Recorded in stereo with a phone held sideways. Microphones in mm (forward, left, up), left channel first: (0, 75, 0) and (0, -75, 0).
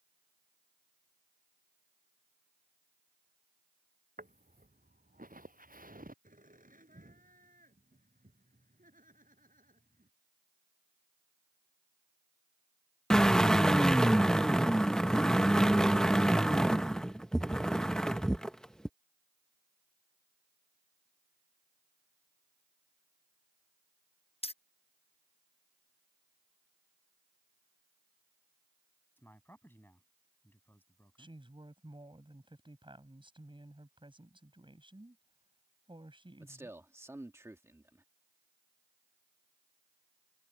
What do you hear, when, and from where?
4.2 s footsteps: 80° right
6.2 s laughter: 75° right (ahead or behind)
13.1 s a drill: 5° left (ahead or behind)
24.4 s keys jangling: 45° left (ahead or behind)
29.2 s a man speaking: 15° left (ahead or behind)
31.2 s a woman speaking: 35° right (ahead or behind)
36.4 s a man speaking: 20° right (ahead or behind)